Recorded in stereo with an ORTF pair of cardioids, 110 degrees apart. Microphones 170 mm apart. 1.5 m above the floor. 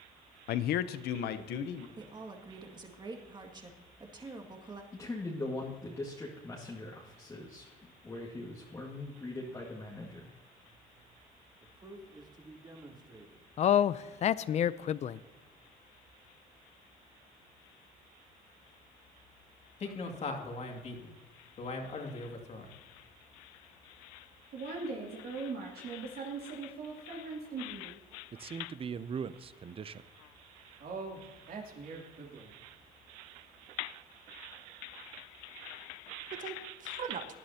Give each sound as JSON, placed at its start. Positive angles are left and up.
{"t": 0.5, "sound": "a man speaking", "azimuth_deg": 70, "distance_m": 0.5}
{"t": 2.0, "sound": "a woman speaking", "azimuth_deg": -25, "distance_m": 2.0}
{"t": 4.9, "sound": "a man speaking", "azimuth_deg": 20, "distance_m": 1.9}
{"t": 11.6, "sound": "a man speaking", "azimuth_deg": -25, "distance_m": 3.0}
{"t": 13.6, "sound": "a man speaking", "azimuth_deg": 45, "distance_m": 0.5}
{"t": 19.8, "sound": "a man speaking", "azimuth_deg": 40, "distance_m": 2.5}
{"t": 24.5, "sound": "a woman speaking", "azimuth_deg": -65, "distance_m": 2.5}
{"t": 28.3, "sound": "a man speaking", "azimuth_deg": -35, "distance_m": 0.6}
{"t": 30.8, "sound": "a man speaking", "azimuth_deg": -55, "distance_m": 3.0}
{"t": 36.3, "sound": "a woman speaking", "azimuth_deg": -55, "distance_m": 1.3}